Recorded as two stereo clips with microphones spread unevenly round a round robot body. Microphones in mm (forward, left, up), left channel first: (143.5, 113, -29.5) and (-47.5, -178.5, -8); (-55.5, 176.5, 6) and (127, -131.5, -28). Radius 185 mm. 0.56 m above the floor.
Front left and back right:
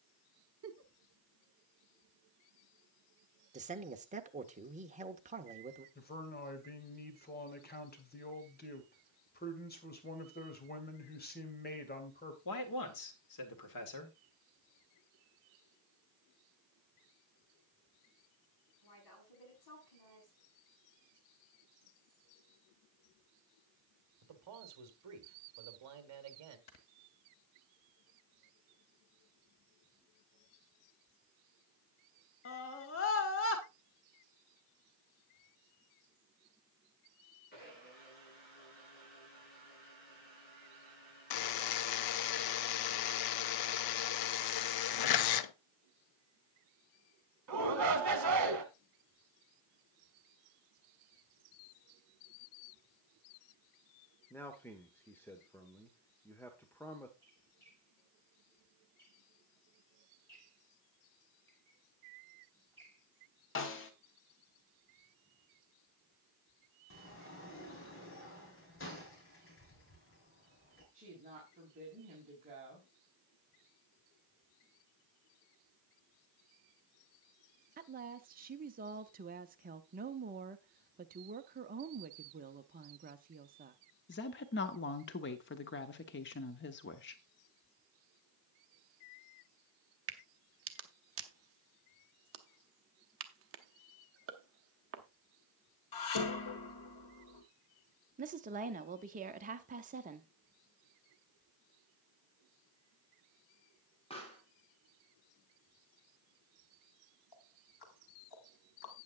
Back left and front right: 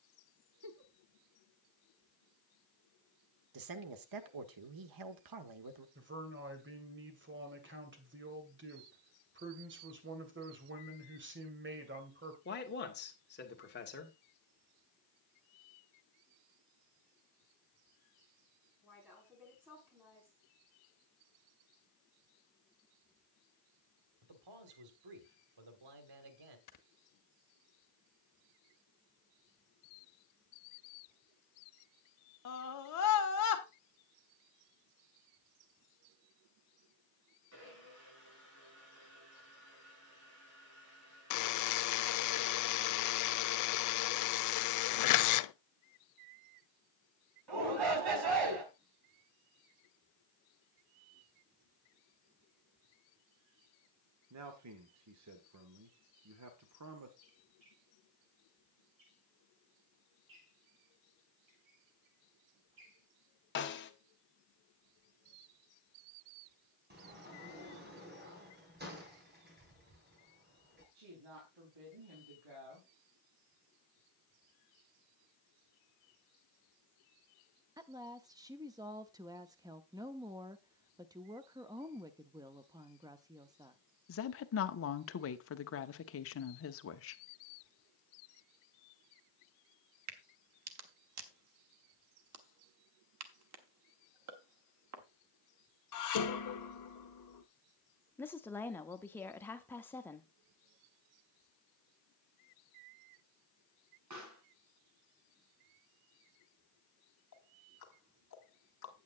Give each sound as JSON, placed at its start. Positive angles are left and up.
{"t": 0.6, "sound": "a giggle", "azimuth_deg": -80, "distance_m": 1.1}
{"t": 3.5, "sound": "a man speaking", "azimuth_deg": -55, "distance_m": 1.2}
{"t": 6.0, "sound": "a man speaking", "azimuth_deg": -5, "distance_m": 2.5}
{"t": 12.4, "sound": "a man speaking", "azimuth_deg": 60, "distance_m": 1.9}
{"t": 18.8, "sound": "a woman speaking", "azimuth_deg": 25, "distance_m": 7.5}
{"t": 24.2, "sound": "a man speaking", "azimuth_deg": -80, "distance_m": 2.0}
{"t": 26.7, "sound": "snoring", "azimuth_deg": 85, "distance_m": 1.7}
{"t": 32.5, "sound": "a scream", "azimuth_deg": 90, "distance_m": 1.4}
{"t": 37.5, "sound": "a blender", "azimuth_deg": -10, "distance_m": 6.0}
{"t": 41.3, "sound": "a buzzer", "azimuth_deg": 85, "distance_m": 0.5}
{"t": 47.5, "sound": "a shout", "azimuth_deg": -85, "distance_m": 3.0}
{"t": 54.3, "sound": "a man speaking", "azimuth_deg": -25, "distance_m": 1.2}
{"t": 57.2, "sound": "a squeak", "azimuth_deg": -25, "distance_m": 9.5}
{"t": 63.5, "sound": "a snare drum", "azimuth_deg": 75, "distance_m": 1.2}
{"t": 66.9, "sound": "a sliding door", "azimuth_deg": 5, "distance_m": 3.5}
{"t": 70.9, "sound": "a woman speaking", "azimuth_deg": -55, "distance_m": 4.0}
{"t": 77.8, "sound": "a woman speaking", "azimuth_deg": -100, "distance_m": 0.6}
{"t": 84.1, "sound": "a woman speaking", "azimuth_deg": 85, "distance_m": 0.8}
{"t": 90.1, "sound": "a crack", "azimuth_deg": -80, "distance_m": 1.1}
{"t": 95.9, "sound": "dishes clattering", "azimuth_deg": 80, "distance_m": 1.4}
{"t": 98.2, "sound": "a woman speaking", "azimuth_deg": -150, "distance_m": 0.6}
{"t": 104.1, "sound": "a pop", "azimuth_deg": -15, "distance_m": 3.0}
{"t": 107.3, "sound": "ticking", "azimuth_deg": 75, "distance_m": 2.0}